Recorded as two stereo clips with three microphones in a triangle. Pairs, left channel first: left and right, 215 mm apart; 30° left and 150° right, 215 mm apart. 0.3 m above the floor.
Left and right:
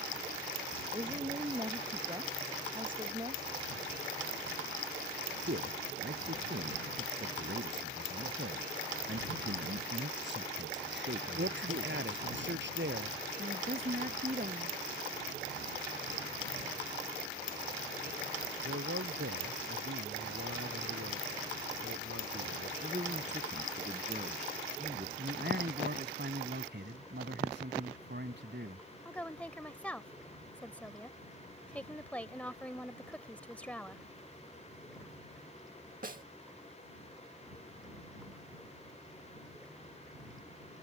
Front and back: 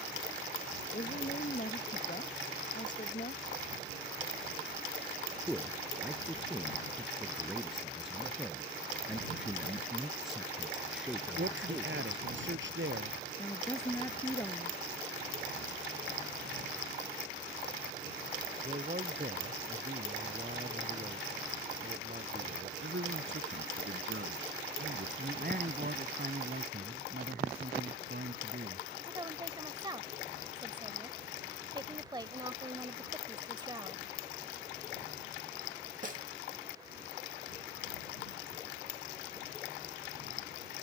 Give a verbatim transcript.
Is your name Mariquita? I said no. Here, like the king, took the greatest of his own head, and taking them each subject shape of Look to the attic and search there. It does not be done. There was there a deer alive in the lake. It might be there. Everyone chickens for the joy. The nanny boat is finally located. Mother has something important to do. I'll go and take her myself, said Sylvia, taking the plate and offering one of the cookies to Estrella.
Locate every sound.
0.9 s a woman speaking: 25° right
5.5 s a man speaking: 60° right
11.4 s a man speaking: 120° right
13.4 s a woman speaking: 45° right
18.6 s a man speaking: 100° right
22.8 s a man speaking: 140° right
25.2 s a man speaking: 115° right
29.1 s a woman speaking: 165° left
36.0 s a snare drum: 115° right